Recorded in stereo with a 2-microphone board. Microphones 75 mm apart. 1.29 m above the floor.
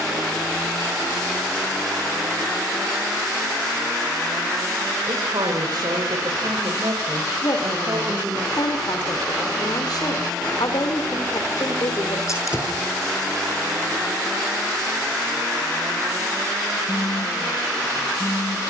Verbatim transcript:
This finding shows that the tank is working. Look, I'm holding you my phone package out in my shirt. Although you think I'm pretty busy with it.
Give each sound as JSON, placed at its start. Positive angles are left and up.
{"t": 5.1, "sound": "a woman speaking", "side_deg": -80, "distance_m": 6.0}
{"t": 7.4, "sound": "a woman speaking", "side_deg": 65, "distance_m": 4.0}
{"t": 12.3, "sound": "a gunshot", "side_deg": 40, "distance_m": 6.5}
{"t": 16.9, "sound": "a phone buzzing", "side_deg": 35, "distance_m": 2.5}